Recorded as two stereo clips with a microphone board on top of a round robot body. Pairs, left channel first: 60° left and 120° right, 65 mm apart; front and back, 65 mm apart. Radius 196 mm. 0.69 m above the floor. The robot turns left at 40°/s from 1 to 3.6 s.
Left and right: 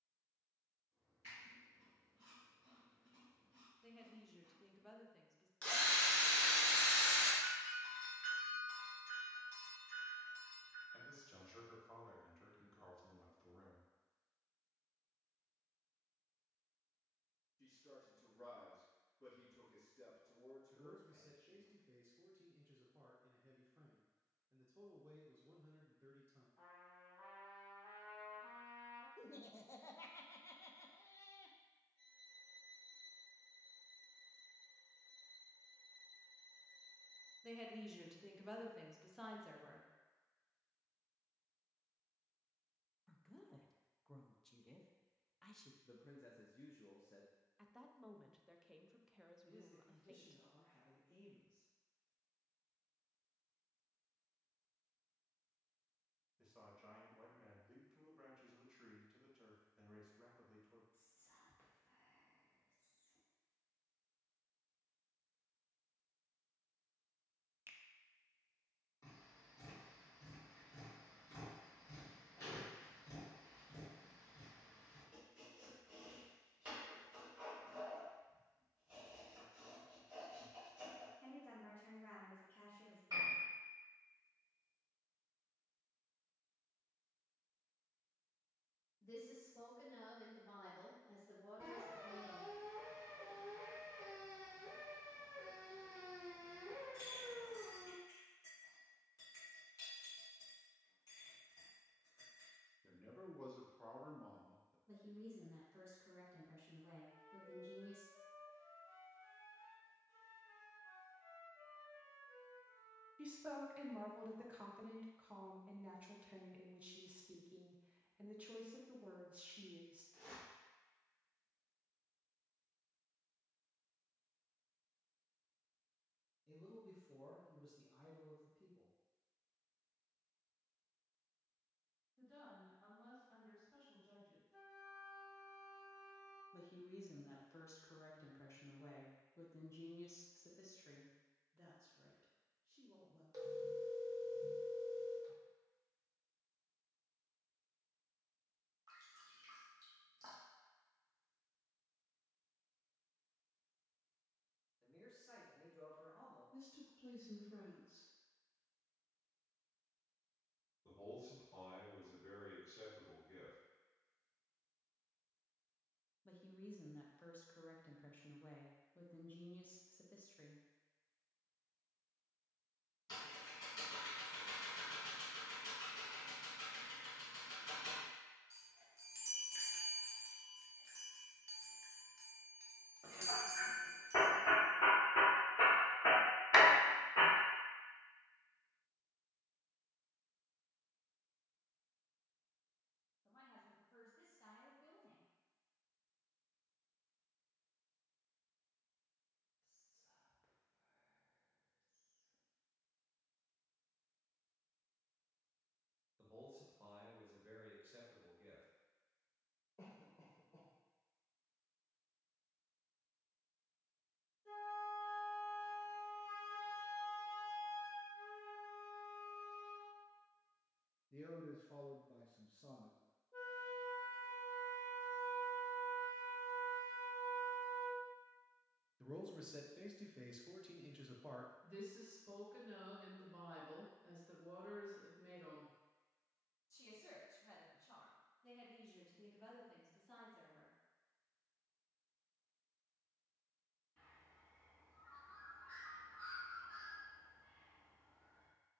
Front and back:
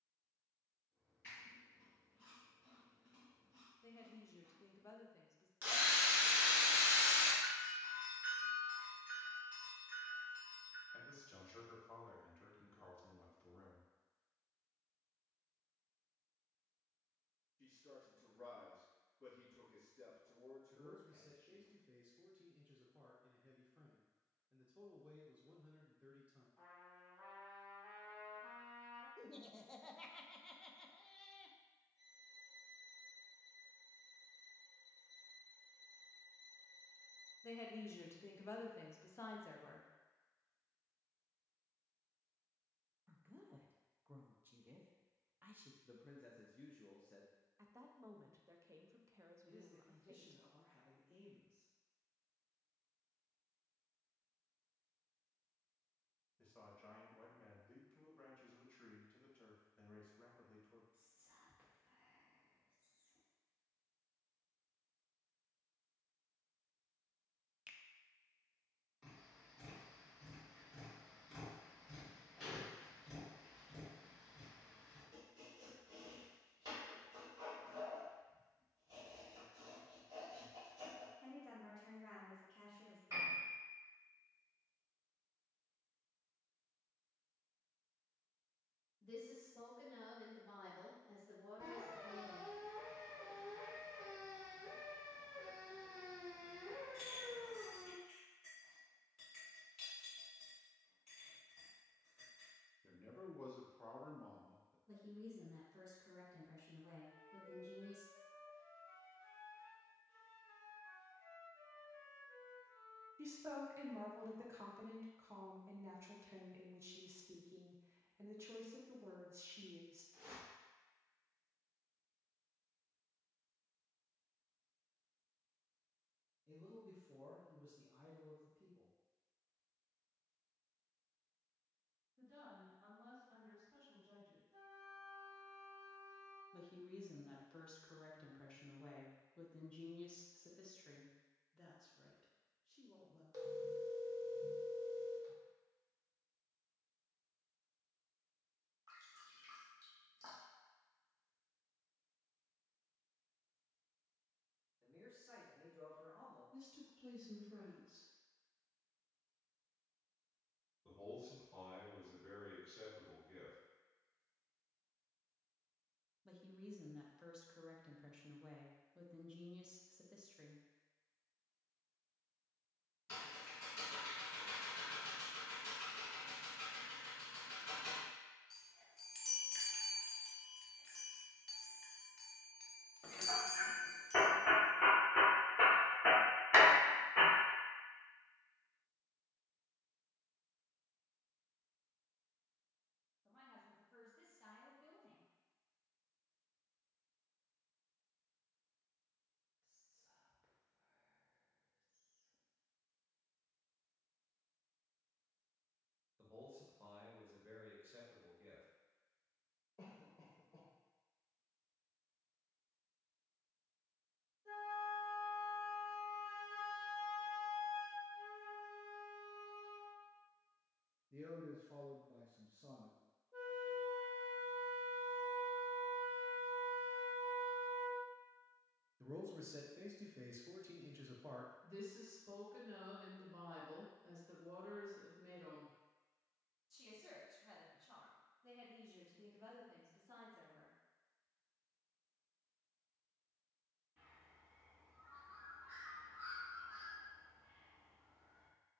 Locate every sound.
1.2 s a squeak: 60° right, 0.9 m; by 4.8 s 155° right, 0.9 m
3.8 s a woman speaking: 30° right, 0.6 m
5.6 s a drill: 125° left, 1.3 m
7.4 s a doorbell: 115° left, 1.4 m
10.9 s a man speaking: 20° right, 1.1 m
17.6 s a man speaking: 60° left, 1.7 m
20.7 s a man speaking: 130° right, 0.8 m
26.6 s a trumpet: 75° left, 0.6 m
29.2 s laughter: 75° left, 0.5 m
32.0 s a violin: 95° left, 1.3 m
37.4 s a woman speaking: 40° right, 0.6 m
43.1 s a woman speaking: 140° left, 0.6 m
45.9 s a man speaking: 55° left, 0.6 m
47.6 s a woman speaking: 160° left, 0.5 m
49.5 s a man speaking: 110° left, 1.8 m
56.4 s a man speaking: 55° right, 1.2 m
60.9 s whispering: 115° left, 1.3 m
67.7 s a finger snap: 120° right, 0.6 m
69.0 s tapping: 85° left, 1.9 m
75.1 s chopping: 165° left, 0.9 m
81.2 s a woman speaking: 80° left, 1.1 m
83.1 s a piano: 145° right, 0.8 m
89.0 s a woman speaking: 65° left, 1.4 m
91.6 s a squeak: 170° right, 1.4 m
96.9 s a clink: 85° left, 1.7 m
102.8 s a man speaking: straight ahead, 0.7 m
104.9 s a woman speaking: 165° right, 1.6 m
107.0 s a flute: 45° left, 1.4 m
113.2 s a woman speaking: straight behind, 0.8 m
120.1 s a whoosh: 125° left, 1.3 m
126.5 s a man speaking: 140° left, 1.0 m
132.2 s a woman speaking: 130° left, 1.8 m
134.5 s a flute: 150° left, 0.6 m
136.5 s a woman speaking: 65° left, 0.9 m
141.5 s a woman speaking: 80° right, 0.7 m
143.3 s a phone ringing: 150° right, 0.7 m
148.9 s dripping: 145° right, 0.5 m
154.8 s a man speaking: 135° left, 1.5 m
156.5 s a woman speaking: 105° left, 1.6 m
160.8 s a man speaking: 80° left, 1.8 m
166.2 s a woman speaking: 105° left, 0.8 m
173.1 s typing on a keyboard: 55° left, 1.4 m
178.5 s a chime: 85° right, 0.7 m
183.3 s hammering: 70° left, 0.6 m
186.5 s a clap: 160° left, 0.8 m
193.2 s a woman speaking: 85° left, 0.8 m
199.6 s whispering: 115° left, 0.8 m
206.2 s a man speaking: 150° right, 1.1 m
209.8 s a cough: 35° left, 0.9 m
214.4 s a flute: 125° left, 1.2 m
221.1 s a man speaking: 125° left, 0.6 m
223.3 s a flute: 120° left, 1.2 m
229.0 s a man speaking: 170° left, 0.7 m
231.6 s a woman speaking: 175° right, 1.4 m
236.7 s a woman speaking: 90° left, 1.3 m
238.4 s a woman speaking: 140° left, 1.8 m
244.0 s a bird: 120° left, 1.6 m